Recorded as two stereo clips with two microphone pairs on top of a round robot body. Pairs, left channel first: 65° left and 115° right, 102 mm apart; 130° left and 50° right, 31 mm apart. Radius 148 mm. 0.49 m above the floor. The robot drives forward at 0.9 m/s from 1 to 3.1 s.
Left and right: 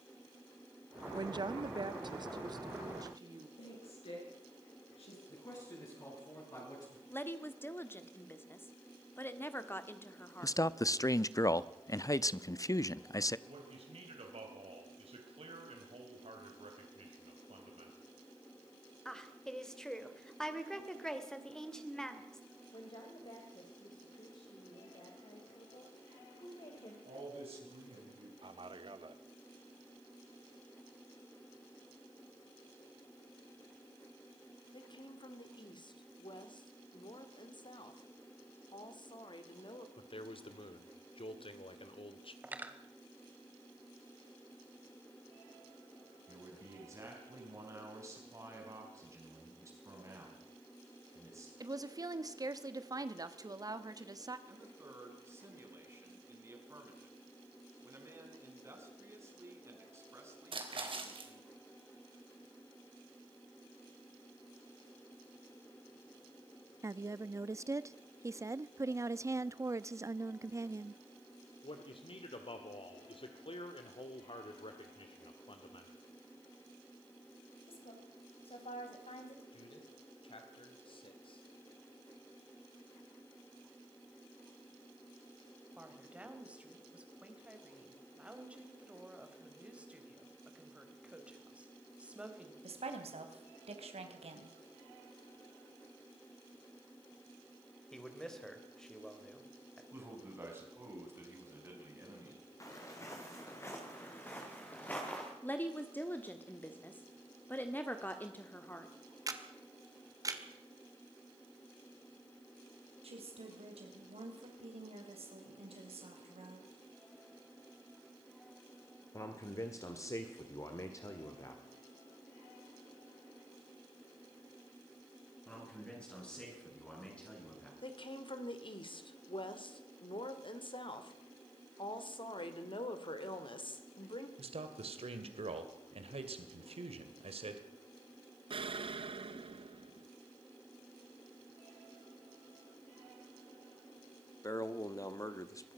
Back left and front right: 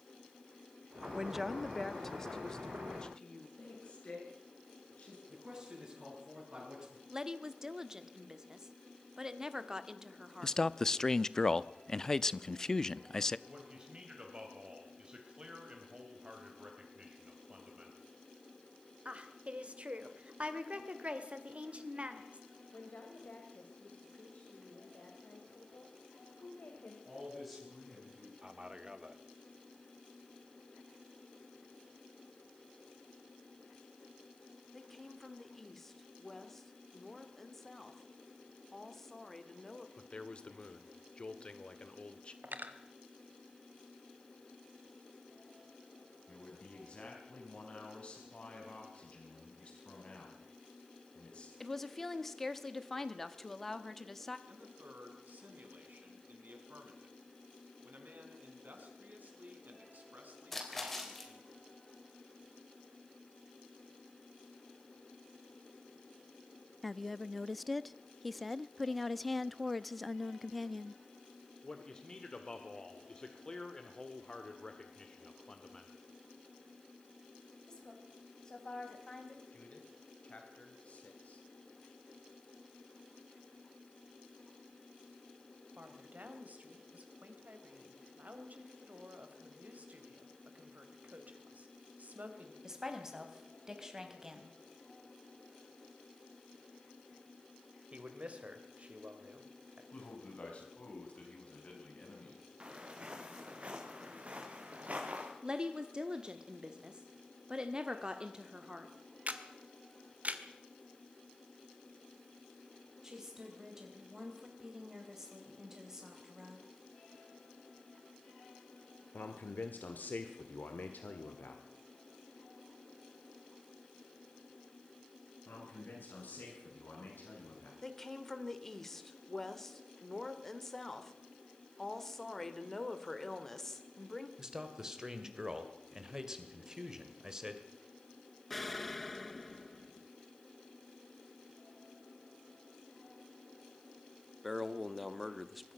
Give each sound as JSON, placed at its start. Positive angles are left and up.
{"t": 1.1, "sound": "a woman speaking", "azimuth_deg": -85, "distance_m": 0.9}
{"t": 3.6, "sound": "a woman speaking", "azimuth_deg": 85, "distance_m": 9.0}
{"t": 5.3, "sound": "a man speaking", "azimuth_deg": 15, "distance_m": 9.0}
{"t": 7.1, "sound": "a woman speaking", "azimuth_deg": 10, "distance_m": 1.8}
{"t": 10.4, "sound": "a man speaking", "azimuth_deg": 55, "distance_m": 0.8}
{"t": 13.5, "sound": "a man speaking", "azimuth_deg": -100, "distance_m": 3.5}
{"t": 19.1, "sound": "a woman speaking", "azimuth_deg": -15, "distance_m": 2.5}
{"t": 22.7, "sound": "a woman speaking", "azimuth_deg": 105, "distance_m": 3.0}
{"t": 27.1, "sound": "a man speaking", "azimuth_deg": -135, "distance_m": 5.5}
{"t": 28.4, "sound": "a man speaking", "azimuth_deg": -95, "distance_m": 1.9}
{"t": 34.7, "sound": "a woman speaking", "azimuth_deg": 45, "distance_m": 2.0}
{"t": 40.0, "sound": "a man speaking", "azimuth_deg": 75, "distance_m": 1.9}
{"t": 42.4, "sound": "cutlery clinking", "azimuth_deg": -40, "distance_m": 1.6}
{"t": 46.3, "sound": "a man speaking", "azimuth_deg": -175, "distance_m": 4.0}
{"t": 51.6, "sound": "a woman speaking", "azimuth_deg": -135, "distance_m": 1.5}
{"t": 54.5, "sound": "a man speaking", "azimuth_deg": -50, "distance_m": 5.0}
{"t": 60.5, "sound": "a splash", "azimuth_deg": -140, "distance_m": 3.5}
{"t": 66.8, "sound": "a woman speaking", "azimuth_deg": -110, "distance_m": 0.7}
{"t": 71.6, "sound": "a man speaking", "azimuth_deg": 65, "distance_m": 1.7}
{"t": 77.7, "sound": "a woman speaking", "azimuth_deg": 65, "distance_m": 4.5}
{"t": 79.5, "sound": "a man speaking", "azimuth_deg": 90, "distance_m": 3.0}
{"t": 85.8, "sound": "a woman speaking", "azimuth_deg": -35, "distance_m": 3.5}
{"t": 92.6, "sound": "a woman speaking", "azimuth_deg": -115, "distance_m": 3.0}
{"t": 97.9, "sound": "a man speaking", "azimuth_deg": -15, "distance_m": 3.5}
{"t": 99.9, "sound": "a man speaking", "azimuth_deg": 180, "distance_m": 5.0}
{"t": 102.6, "sound": "footsteps", "azimuth_deg": 10, "distance_m": 4.0}
{"t": 105.4, "sound": "a woman speaking", "azimuth_deg": 0, "distance_m": 1.4}
{"t": 109.3, "sound": "a camera shutter", "azimuth_deg": -60, "distance_m": 2.0}
{"t": 113.0, "sound": "a woman speaking", "azimuth_deg": -115, "distance_m": 4.0}
{"t": 119.1, "sound": "a man speaking", "azimuth_deg": 120, "distance_m": 1.6}
{"t": 125.5, "sound": "a man speaking", "azimuth_deg": 145, "distance_m": 8.0}
{"t": 127.8, "sound": "a woman speaking", "azimuth_deg": 50, "distance_m": 2.5}
{"t": 134.4, "sound": "a man speaking", "azimuth_deg": -110, "distance_m": 2.0}
{"t": 138.5, "sound": "an explosion", "azimuth_deg": -135, "distance_m": 0.9}
{"t": 144.4, "sound": "a man speaking", "azimuth_deg": 30, "distance_m": 1.6}